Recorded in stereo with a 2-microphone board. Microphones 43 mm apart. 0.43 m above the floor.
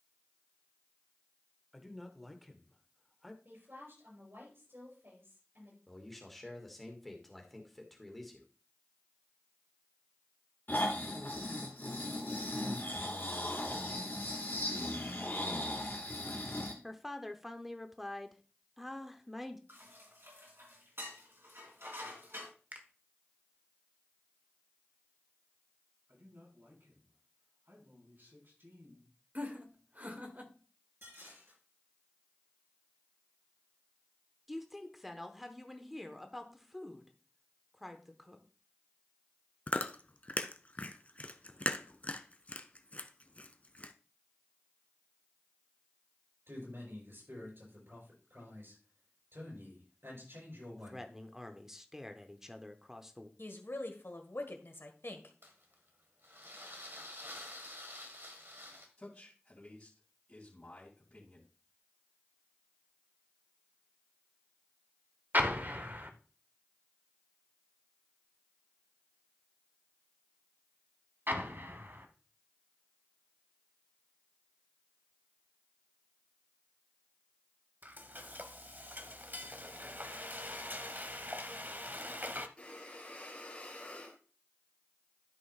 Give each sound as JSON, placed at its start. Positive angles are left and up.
{"t": 1.7, "sound": "a man speaking", "side_deg": -5, "distance_m": 1.1}
{"t": 3.5, "sound": "a woman speaking", "side_deg": -60, "distance_m": 6.5}
{"t": 5.9, "sound": "a man speaking", "side_deg": 0, "distance_m": 1.4}
{"t": 10.7, "sound": "snoring", "side_deg": 50, "distance_m": 2.5}
{"t": 16.8, "sound": "a woman speaking", "side_deg": -5, "distance_m": 0.7}
{"t": 19.7, "sound": "dishes clattering", "side_deg": -65, "distance_m": 3.5}
{"t": 22.7, "sound": "a finger snap", "side_deg": -40, "distance_m": 1.1}
{"t": 26.1, "sound": "a man speaking", "side_deg": -60, "distance_m": 3.5}
{"t": 29.4, "sound": "laughter", "side_deg": -40, "distance_m": 1.6}
{"t": 31.0, "sound": "dishes clattering", "side_deg": -70, "distance_m": 4.5}
{"t": 34.5, "sound": "a woman speaking", "side_deg": -5, "distance_m": 1.0}
{"t": 39.7, "sound": "chewing", "side_deg": 35, "distance_m": 0.7}
{"t": 46.5, "sound": "a man speaking", "side_deg": -60, "distance_m": 6.5}
{"t": 50.8, "sound": "a man speaking", "side_deg": -10, "distance_m": 0.8}
{"t": 53.4, "sound": "a woman speaking", "side_deg": 60, "distance_m": 1.4}
{"t": 55.4, "sound": "crumpling", "side_deg": -60, "distance_m": 1.6}
{"t": 59.0, "sound": "a man speaking", "side_deg": 30, "distance_m": 3.5}
{"t": 65.3, "sound": "an explosion", "side_deg": -45, "distance_m": 0.8}
{"t": 71.3, "sound": "an explosion", "side_deg": -55, "distance_m": 1.0}
{"t": 77.8, "sound": "frying", "side_deg": -45, "distance_m": 0.7}
{"t": 82.6, "sound": "breathing", "side_deg": 30, "distance_m": 2.5}